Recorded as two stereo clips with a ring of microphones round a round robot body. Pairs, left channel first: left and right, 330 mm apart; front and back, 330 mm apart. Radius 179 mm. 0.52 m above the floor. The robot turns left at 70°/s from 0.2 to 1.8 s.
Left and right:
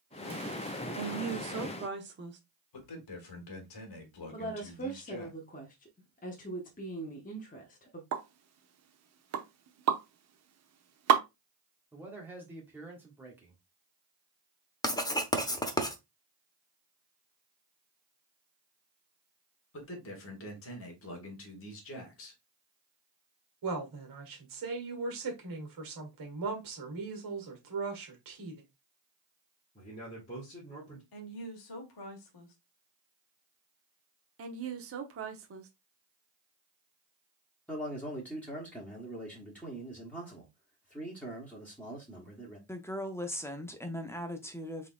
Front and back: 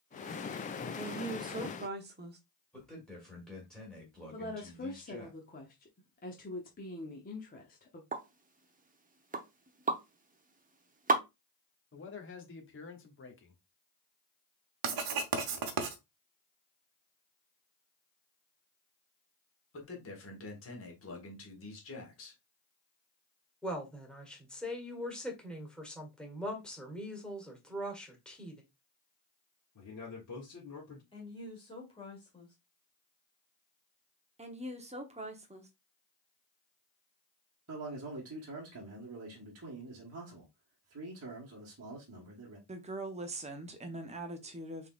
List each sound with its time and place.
0.9 s a woman speaking: 75° right, 1.2 m; by 2.4 s 135° right, 1.2 m
2.7 s a man speaking: 90° left, 1.5 m
4.3 s a woman speaking: 45° left, 0.8 m
8.1 s a pop: 120° right, 0.8 m
11.9 s a man speaking: 10° right, 1.2 m
14.8 s writing: 170° left, 0.9 m
19.7 s a man speaking: 45° left, 1.4 m
23.6 s a woman speaking: 85° right, 1.9 m
29.8 s a man speaking: 25° left, 1.7 m
31.1 s a woman speaking: 75° left, 1.5 m
34.4 s a woman speaking: 115° right, 1.0 m
37.7 s a man speaking: 175° left, 1.3 m
42.7 s a woman speaking: 160° left, 0.6 m